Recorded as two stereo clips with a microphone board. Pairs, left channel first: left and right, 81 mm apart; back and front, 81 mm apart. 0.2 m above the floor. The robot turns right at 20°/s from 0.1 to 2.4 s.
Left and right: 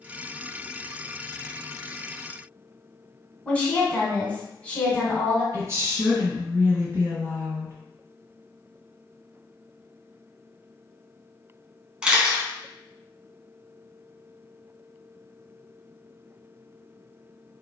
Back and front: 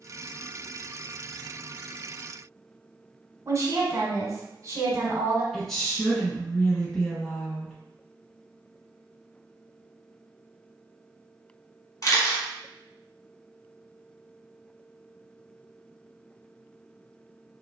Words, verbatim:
When she had done this, she had done all that. It shouldn't really be allowed.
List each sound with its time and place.
3.5 s a woman speaking: 25° left, 1.3 m
5.5 s a woman speaking: 105° right, 1.6 m
12.0 s a camera shutter: 165° right, 0.9 m